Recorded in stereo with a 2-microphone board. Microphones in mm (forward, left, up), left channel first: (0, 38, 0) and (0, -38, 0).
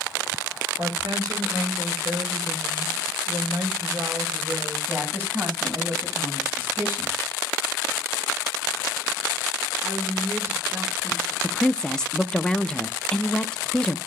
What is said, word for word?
Or sensing anger is barely beginning, your night dissolves away. Yeah, just constantly look at my suspicion. The princess looked around her and wept bitterly.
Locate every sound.
0.8 s a woman speaking: 55° right (ahead or behind), 3.5 m
4.9 s a woman speaking: 30° right (ahead or behind), 5.5 m
9.8 s a woman speaking: 35° right (ahead or behind), 3 m
11.4 s a woman speaking: 10° left (ahead or behind), 0.6 m